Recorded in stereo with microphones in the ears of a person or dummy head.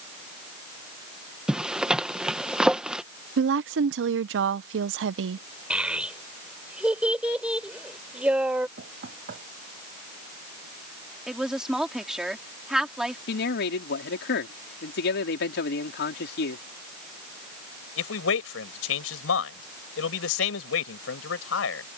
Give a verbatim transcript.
Relax until your jaw feels heavy. Your... It was a small picture, half-life. He narrated what had occurred, and together they bent over the unconscious youth. If we wait for him to change his mind, it'll be the same as waiting for him to retire.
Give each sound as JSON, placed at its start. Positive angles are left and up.
{"t": 1.5, "sound": "a zipper", "side_deg": -5}
{"t": 3.4, "sound": "a woman speaking", "side_deg": -65}
{"t": 5.7, "sound": "a child speaking", "side_deg": -10}
{"t": 8.8, "sound": "knocking", "side_deg": -50}
{"t": 11.3, "sound": "a woman speaking", "side_deg": 0}
{"t": 13.3, "sound": "a man speaking", "side_deg": 65}
{"t": 18.0, "sound": "a man speaking", "side_deg": 85}